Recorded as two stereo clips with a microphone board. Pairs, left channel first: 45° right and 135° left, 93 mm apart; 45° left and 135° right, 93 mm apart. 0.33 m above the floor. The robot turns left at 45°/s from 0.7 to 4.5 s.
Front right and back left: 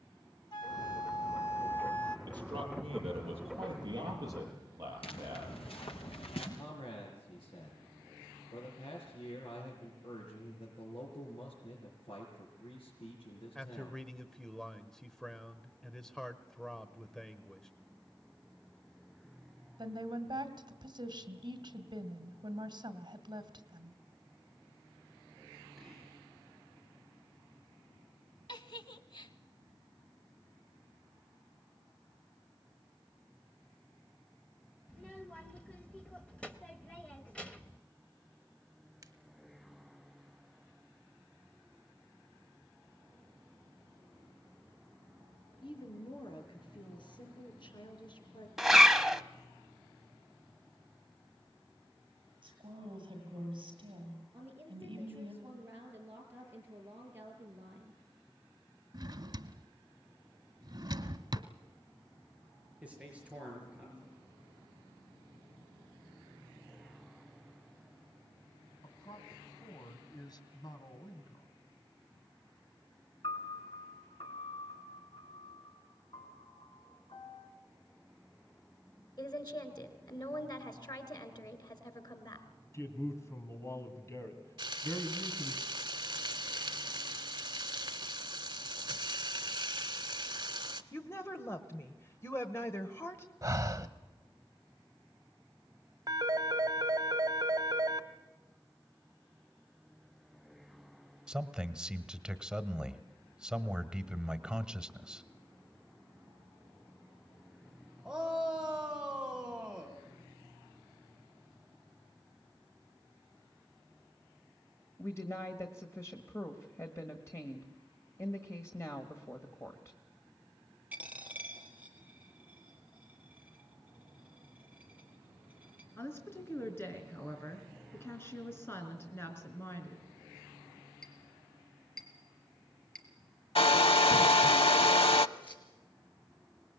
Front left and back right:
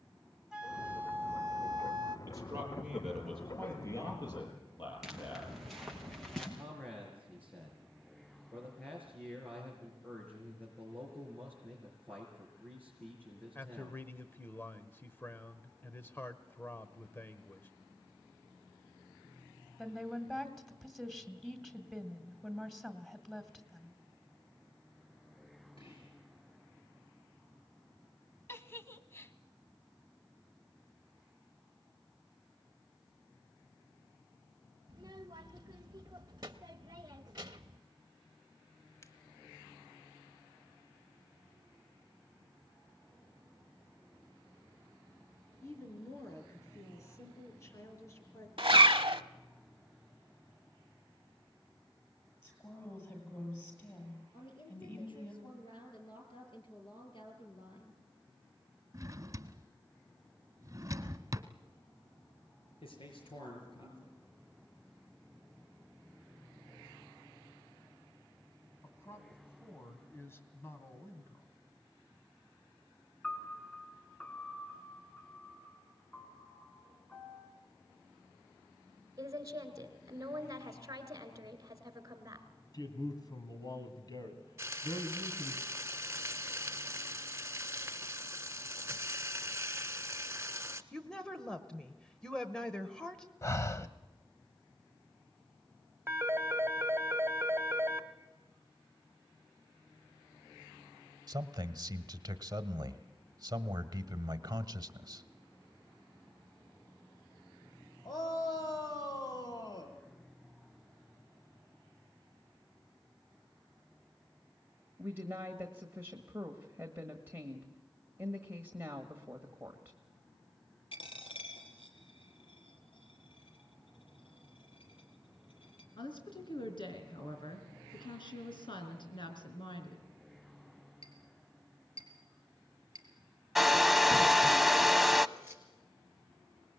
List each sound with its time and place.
0.5 s a flute: 55° right, 0.9 m; by 2.2 s 120° right, 0.9 m
2.3 s a man speaking: 175° left, 7 m; by 5.6 s 75° left, 7 m
5.0 s footsteps: 50° right, 4.5 m; by 6.5 s 40° right, 6 m
6.6 s a man speaking: 30° right, 5 m
13.6 s a man speaking: 35° left, 0.9 m
19.8 s a woman speaking: 130° left, 2 m
25.8 s whispering: 45° left, 7.5 m
28.5 s a giggle: 15° right, 0.9 m
34.9 s a child speaking: 115° right, 0.8 m
39.0 s a finger snap: 95° left, 1.7 m
45.6 s a woman speaking: 10° right, 4.5 m
48.6 s a zipper: 140° right, 0.7 m
52.4 s a woman speaking: 100° left, 8.5 m
54.3 s a woman speaking: 70° left, 5.5 m
58.9 s a drawer: 175° left, 1.1 m
62.8 s a man speaking: 60° left, 5.5 m
68.8 s a man speaking: 15° right, 3 m
73.2 s a piano: 35° right, 3 m
79.2 s a woman speaking: 85° right, 3.5 m
82.7 s a man speaking: 10° left, 2.5 m
84.6 s frying: 165° left, 1.0 m
90.9 s a woman speaking: 30° right, 1.2 m
93.4 s breathing: 95° left, 0.9 m
96.1 s a phone ringing: 165° left, 1.1 m
101.3 s a man speaking: 145° right, 1.2 m
108.0 s a shout: 60° left, 2 m
115.0 s a woman speaking: 80° right, 1.4 m
120.9 s a dropped coin: 65° left, 2.5 m
126.0 s a woman speaking: 20° left, 4 m
131.0 s a clink: 40° left, 4 m
133.6 s a hair dryer: 45° right, 0.5 m
135.4 s keys jangling: 75° right, 4 m